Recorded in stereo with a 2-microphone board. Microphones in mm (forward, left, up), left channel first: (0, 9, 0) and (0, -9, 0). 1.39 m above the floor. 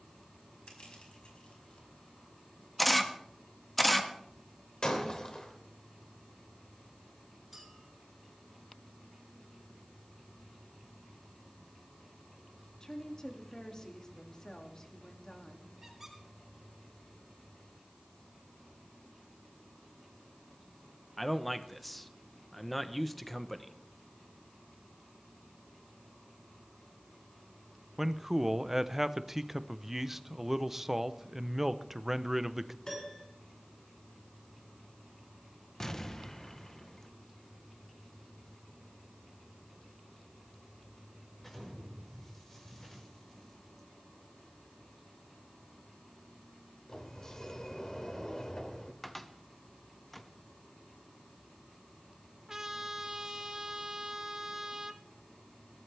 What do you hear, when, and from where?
0.7 s crushing: 85° left, 5.5 m
2.8 s a camera shutter: 10° left (ahead or behind), 1.3 m
4.8 s breaking glass: 50° left (ahead or behind), 3 m
7.5 s a clink: 15° right (ahead or behind), 9.5 m
12.8 s a woman speaking: 40° left (ahead or behind), 2.5 m
15.8 s a squeak: 15° right (ahead or behind), 6 m
21.2 s a man speaking: 5° left (ahead or behind), 0.9 m
28.0 s a man speaking: 20° right (ahead or behind), 0.7 m
32.9 s a piano: 40° left (ahead or behind), 8 m
35.8 s an explosion: 30° left (ahead or behind), 1.1 m
41.4 s an explosion: 20° left (ahead or behind), 5 m
46.9 s a sliding door: 35° left (ahead or behind), 1.7 m
49.0 s a cupboard door: 10° left (ahead or behind), 1.0 m
52.5 s a trumpet: 30° right (ahead or behind), 1.7 m